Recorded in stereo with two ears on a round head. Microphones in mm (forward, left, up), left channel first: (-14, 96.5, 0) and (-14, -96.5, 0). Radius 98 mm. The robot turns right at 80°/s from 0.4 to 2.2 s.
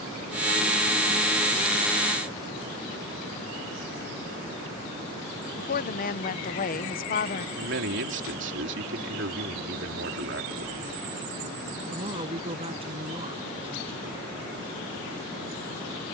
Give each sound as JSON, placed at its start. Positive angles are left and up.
{"t": 5.6, "sound": "a woman speaking", "side_deg": 45}
{"t": 7.6, "sound": "a man speaking", "side_deg": -55}
{"t": 11.9, "sound": "a woman speaking", "side_deg": -25}